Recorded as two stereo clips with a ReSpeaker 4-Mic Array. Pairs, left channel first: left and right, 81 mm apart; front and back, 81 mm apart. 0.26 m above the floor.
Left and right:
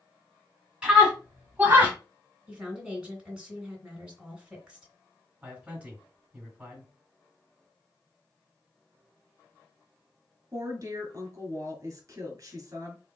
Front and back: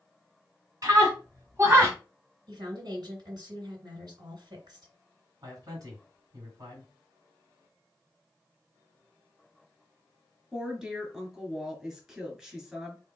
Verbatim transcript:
Ah! Wah! He found an agent and soon had matters all fixed. I have plenty, he replied. Poor dear Uncle Wal is killed, she sobbed.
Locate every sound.
0.8 s a scream: 165° right, 2.5 m; by 2.0 s 140° right, 2 m
2.5 s a woman speaking: 165° right, 2 m
5.4 s a man speaking: 160° right, 2 m
10.5 s a woman speaking: 105° right, 2.0 m